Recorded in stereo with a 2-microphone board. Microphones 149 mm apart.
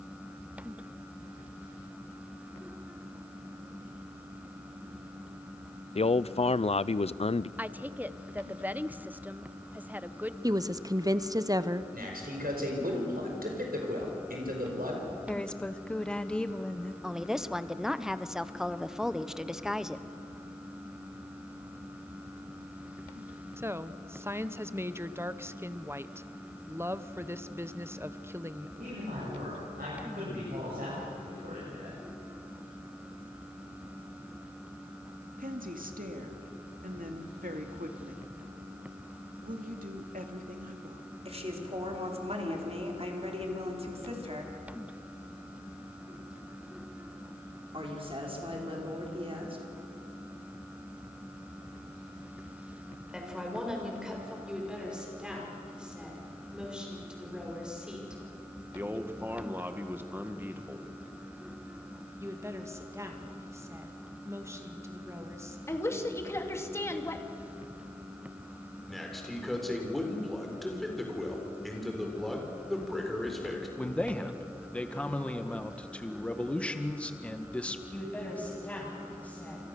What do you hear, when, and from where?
6.0 s a man speaking: 45° left (ahead or behind), 0.5 m
7.6 s a woman speaking: 10° right (ahead or behind), 0.8 m
10.4 s a woman speaking: 25° right (ahead or behind), 0.7 m
11.9 s a man speaking: 80° right, 5 m
15.3 s a woman speaking: 5° left (ahead or behind), 0.9 m
17.0 s a woman speaking: 5° right (ahead or behind), 0.9 m
23.6 s a woman speaking: 15° right (ahead or behind), 0.9 m
28.8 s a man speaking: 80° right, 8.5 m
35.4 s a woman speaking: 70° right (ahead or behind), 2.5 m
41.2 s a woman speaking: 45° right (ahead or behind), 4 m
47.7 s a woman speaking: 40° right (ahead or behind), 5 m
53.1 s a woman speaking: 5° right (ahead or behind), 5 m
54.5 s a woman speaking: 5° right (ahead or behind), 5 m
58.7 s a man speaking: 15° right (ahead or behind), 1.7 m
62.2 s a woman speaking: 20° right (ahead or behind), 2.5 m
65.7 s a woman speaking: 20° left (ahead or behind), 2.5 m
68.9 s a man speaking: centre (ahead or behind), 4.5 m
73.8 s a man speaking: 10° left (ahead or behind), 1.7 m
77.9 s a woman speaking: 10° left (ahead or behind), 7.5 m